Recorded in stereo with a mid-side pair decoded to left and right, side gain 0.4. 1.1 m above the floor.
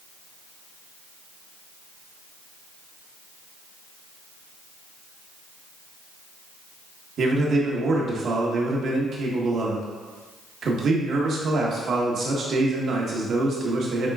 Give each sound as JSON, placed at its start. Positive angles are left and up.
{"t": 7.2, "sound": "a man speaking", "azimuth_deg": -60, "distance_m": 1.3}